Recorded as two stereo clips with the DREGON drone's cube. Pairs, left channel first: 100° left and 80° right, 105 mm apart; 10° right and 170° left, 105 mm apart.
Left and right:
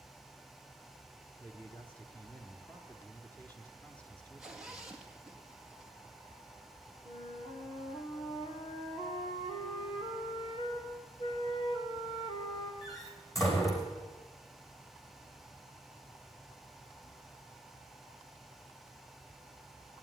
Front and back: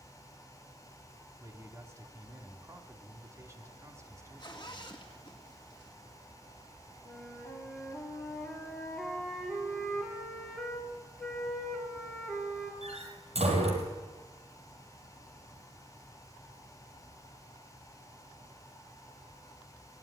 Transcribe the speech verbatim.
Lady Augusta came in and proffered the invitation to Constance to accompany her.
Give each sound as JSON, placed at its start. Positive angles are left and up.
{"t": 1.4, "sound": "a man speaking", "azimuth_deg": 155, "distance_m": 1.6}
{"t": 4.4, "sound": "a zipper", "azimuth_deg": 5, "distance_m": 1.8}
{"t": 7.0, "sound": "a flute", "azimuth_deg": 70, "distance_m": 2.5}
{"t": 12.8, "sound": "a door slam", "azimuth_deg": 160, "distance_m": 3.0}